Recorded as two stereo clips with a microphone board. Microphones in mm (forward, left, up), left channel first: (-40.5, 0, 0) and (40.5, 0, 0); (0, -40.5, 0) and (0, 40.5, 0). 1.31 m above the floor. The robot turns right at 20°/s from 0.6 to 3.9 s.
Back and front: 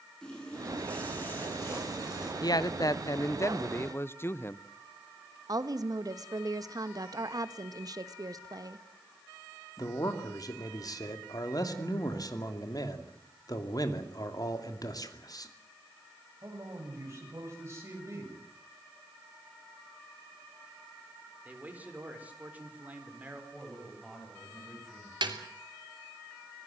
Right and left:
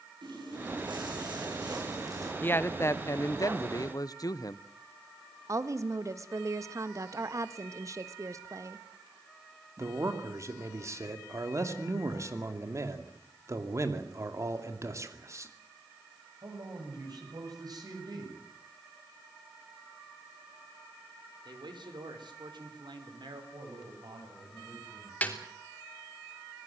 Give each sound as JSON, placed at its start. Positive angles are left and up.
{"t": 0.2, "sound": "a running tap", "azimuth_deg": 100, "distance_m": 8.5}
{"t": 2.4, "sound": "a man speaking", "azimuth_deg": -150, "distance_m": 0.9}
{"t": 5.5, "sound": "a woman speaking", "azimuth_deg": 40, "distance_m": 1.5}
{"t": 9.8, "sound": "a man speaking", "azimuth_deg": 140, "distance_m": 2.5}
{"t": 16.4, "sound": "a man speaking", "azimuth_deg": 55, "distance_m": 8.0}
{"t": 21.4, "sound": "a man speaking", "azimuth_deg": 70, "distance_m": 4.5}
{"t": 23.5, "sound": "a man speaking", "azimuth_deg": 95, "distance_m": 9.0}
{"t": 25.2, "sound": "a snare drum", "azimuth_deg": -20, "distance_m": 3.0}